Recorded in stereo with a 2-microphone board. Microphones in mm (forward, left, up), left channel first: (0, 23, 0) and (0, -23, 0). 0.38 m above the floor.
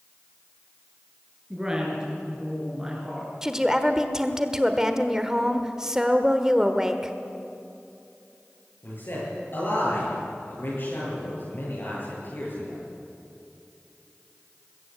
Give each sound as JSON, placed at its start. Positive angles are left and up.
{"t": 1.5, "sound": "a woman speaking", "side_deg": -15, "distance_m": 4.5}
{"t": 3.4, "sound": "a woman speaking", "side_deg": -10, "distance_m": 1.2}
{"t": 8.8, "sound": "a man speaking", "side_deg": 55, "distance_m": 9.0}